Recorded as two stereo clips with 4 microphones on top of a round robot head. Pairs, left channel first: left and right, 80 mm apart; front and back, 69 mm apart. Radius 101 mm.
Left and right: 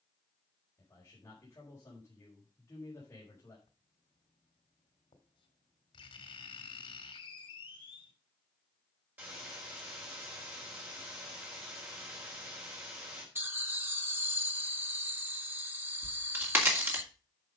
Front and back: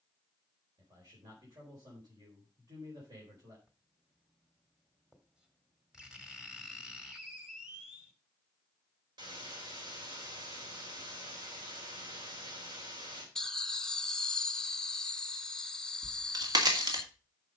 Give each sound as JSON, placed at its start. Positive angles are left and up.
{"t": 0.8, "sound": "a man speaking", "azimuth_deg": 150, "distance_m": 4.0}
{"t": 3.7, "sound": "writing", "azimuth_deg": 100, "distance_m": 2.0}
{"t": 9.2, "sound": "a hiss", "azimuth_deg": -155, "distance_m": 4.0}
{"t": 13.3, "sound": "laughter", "azimuth_deg": -65, "distance_m": 0.6}
{"t": 16.0, "sound": "a crack", "azimuth_deg": -155, "distance_m": 2.5}